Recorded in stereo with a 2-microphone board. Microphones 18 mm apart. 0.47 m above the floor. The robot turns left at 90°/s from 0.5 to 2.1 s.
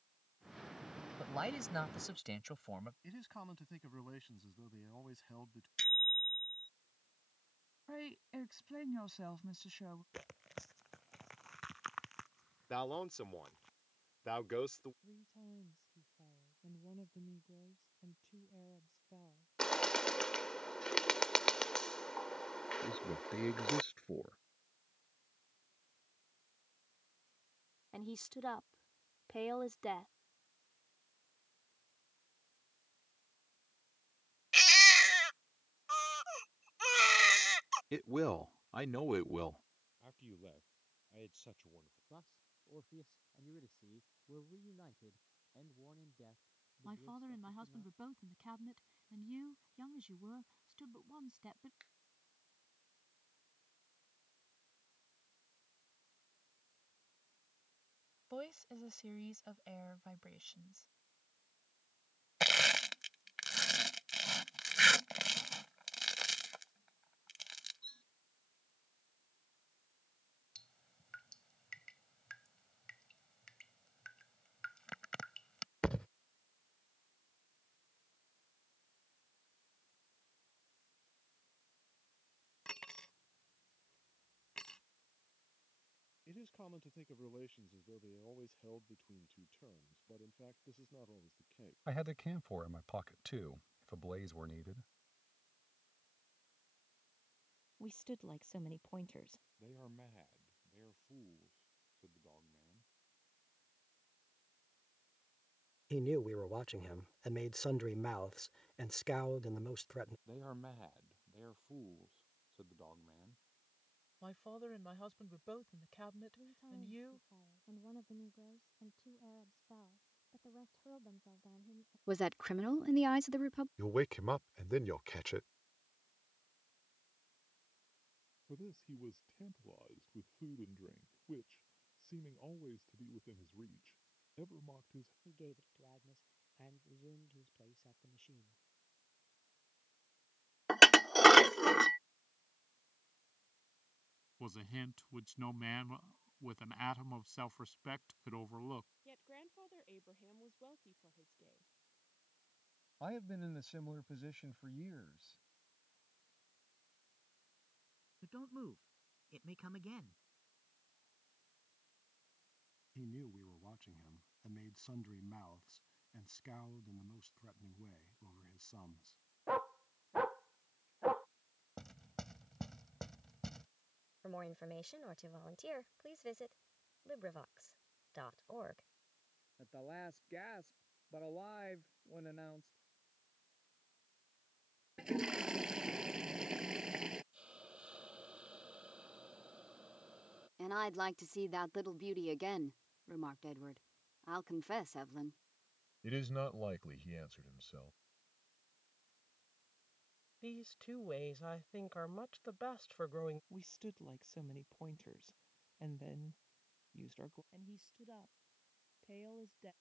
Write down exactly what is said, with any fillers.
But light is not the substantial form of... It is common to think of relations as though they are always held between... Pray, explain yourself, Mister Sherwood. Thou lonesome one, thou goest the... Three times he fired, and one of the Negroes and two Arabs fell. Is what they exist for. And he stood up, pale as death. It will. I know it will. After you left, I had such a wonderful... Thus, Orpheus and Eurydice were reunited and worn in death. My father and my husband were both in the cabinet, and you, young as you were, stood but one step but... Voice is a series of air vibrations. It is common to think of relations as though they are always held between two terms, but in fact this is not always the case. I had the camphor in my pocket too, if a blaze were needed. We stood like so many pointers. They are mad, they are fools, said the dog man. He knew we were watching him, and made sundry mouths, and scowled in the most threatening... They are mad, they are fools, said the dog man. My father and my husband were both in the cabinet, and you... And one of the Negroes and two Arabs fell, but the rest hurled themselves on him. Was that criminal in the eyes of the Republic? You'll wake him up, and then you'll catch it. For this he was tantalized with food and drink, which, seeming always to be within his reach, ever mocked his... He gave it to Agnes, and resumed his place at the machine. Was a hint which no man with an atom of self-respect could overlook. Yet Grandfather Abraham was wealthy for his day. I have been in a similar position for years. But don't move. It may come again. He knew we were watching him, and made sundry mouths, and scowled in the most threatening way over his sons. For more information or to volunteer, please visit LibriVox dot org. At the last gasp, but alive, when announced. And I'd like to see that little beauty again, remarked Edward. I'll confess, Evelyn. It is not likely, he answered himself. These two ways, I think, are much the best for growing. We stood like so many pointers, and then used our... And he stood up, pale as death.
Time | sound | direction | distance
1.2 | a man speaking | 105° right | ?
3.0 | a man speaking | 5° right (ahead or behind) | ?
5.8 | a bicycle bell | 40° left (ahead or behind) | ?
7.9 | a woman speaking | 25° right (ahead or behind) | ?
10.1 | tearing paper | 10° left (ahead or behind) | ?
12.7 | a man speaking | 35° left (ahead or behind) | ?
15.0 | a woman speaking | 10° left (ahead or behind) | ?
19.6 | a bird | 40° left (ahead or behind) | ?
22.8 | a man speaking | 80° left | ?
27.9 | a woman speaking | 35° left (ahead or behind) | ?
34.5 | a baby crying | centre (ahead or behind) | ?
37.9 | a man speaking | 5° right (ahead or behind) | ?
40.0 | a man speaking | 25° right (ahead or behind) | ?
42.1 | a man speaking | 55° left (ahead or behind) | ?
46.9 | a woman speaking | 70° right (ahead or behind) | ?
51.8 | a finger snap | 80° right | ?
58.3 | a woman speaking | 30° right (ahead or behind) | ?
62.4 | crushing | 5° right (ahead or behind) | ?
67.8 | cutlery clinking | 80° left | ?
70.5 | dripping | 60° left (ahead or behind) | ?
75.8 | a thud | 65° left (ahead or behind) | ?
82.7 | cutlery clinking | 45° left (ahead or behind) | ?
86.3 | a man speaking | 50° left (ahead or behind) | ?
91.9 | a man speaking | 20° right (ahead or behind) | ?
97.8 | a woman speaking | 75° left (ahead or behind) | ?
99.6 | a man speaking | 25° right (ahead or behind) | ?
105.9 | a man speaking | 25° left (ahead or behind) | ?
110.3 | a man speaking | 45° right (ahead or behind) | ?
114.2 | a woman speaking | 15° left (ahead or behind) | ?
116.4 | a woman speaking | 40° left (ahead or behind) | ?
122.1 | a woman speaking | 30° right (ahead or behind) | ?
123.8 | a man speaking | 15° left (ahead or behind) | ?
128.5 | a man speaking | 40° left (ahead or behind) | ?
135.2 | a man speaking | 35° left (ahead or behind) | ?
140.7 | dishes clattering | 5° right (ahead or behind) | ?
144.4 | a man speaking | 20° right (ahead or behind) | ?
149.1 | a woman speaking | 80° left | ?
153.0 | a man speaking | 25° right (ahead or behind) | ?
158.2 | a man speaking | 75° right (ahead or behind) | ?
162.9 | a man speaking | 40° left (ahead or behind) | ?
169.5 | a dog barking | 80° right | ?
171.8 | knocking | 25° left (ahead or behind) | ?
174.2 | a woman speaking | 25° right (ahead or behind) | ?
179.6 | a woman speaking | 20° left (ahead or behind) | ?
185.0 | a toilet flushing | 45° right (ahead or behind) | ?
187.3 | a hiss | 85° right | ?
190.6 | a woman speaking | 20° right (ahead or behind) | ?
196.0 | a man speaking | 30° left (ahead or behind) | ?
200.4 | a woman speaking | 65° left (ahead or behind) | ?
203.5 | a woman speaking | 35° left (ahead or behind) | ?
207.5 | a woman speaking | 50° right (ahead or behind) | ?